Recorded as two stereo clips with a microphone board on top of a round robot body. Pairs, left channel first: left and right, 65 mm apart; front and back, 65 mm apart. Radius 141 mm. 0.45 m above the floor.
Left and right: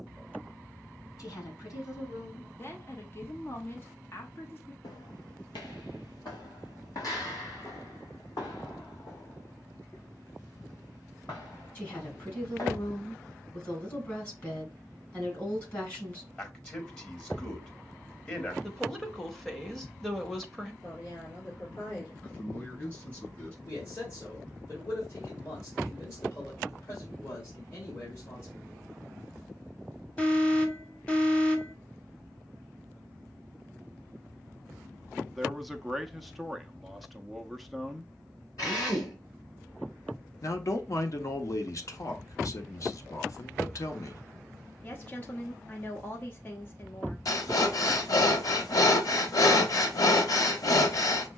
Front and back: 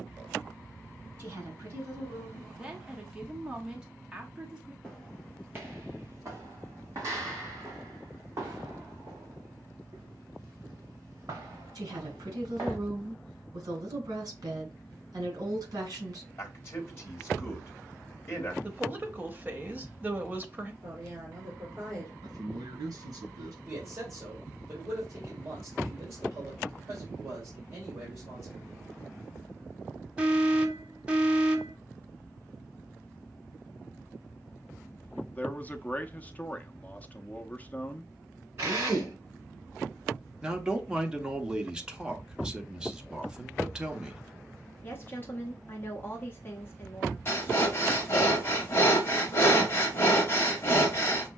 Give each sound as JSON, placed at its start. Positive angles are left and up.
{"t": 1.2, "sound": "a woman speaking", "azimuth_deg": 130, "distance_m": 3.0}
{"t": 2.6, "sound": "a woman speaking", "azimuth_deg": 110, "distance_m": 1.1}
{"t": 4.8, "sound": "footsteps", "azimuth_deg": 85, "distance_m": 0.6}
{"t": 11.8, "sound": "a woman speaking", "azimuth_deg": 155, "distance_m": 2.5}
{"t": 16.4, "sound": "a man speaking", "azimuth_deg": 30, "distance_m": 1.7}
{"t": 18.6, "sound": "a woman speaking", "azimuth_deg": 175, "distance_m": 1.3}
{"t": 20.8, "sound": "a woman speaking", "azimuth_deg": 135, "distance_m": 2.0}
{"t": 22.2, "sound": "a man speaking", "azimuth_deg": 155, "distance_m": 3.5}
{"t": 23.6, "sound": "a man speaking", "azimuth_deg": 140, "distance_m": 2.5}
{"t": 30.2, "sound": "an alarm", "azimuth_deg": 135, "distance_m": 1.2}
{"t": 35.3, "sound": "a man speaking", "azimuth_deg": 0, "distance_m": 0.7}
{"t": 38.6, "sound": "a drill", "azimuth_deg": 130, "distance_m": 2.5}
{"t": 40.4, "sound": "a man speaking", "azimuth_deg": 105, "distance_m": 1.1}
{"t": 44.8, "sound": "a woman speaking", "azimuth_deg": 40, "distance_m": 1.1}
{"t": 47.2, "sound": "breathing", "azimuth_deg": 60, "distance_m": 0.8}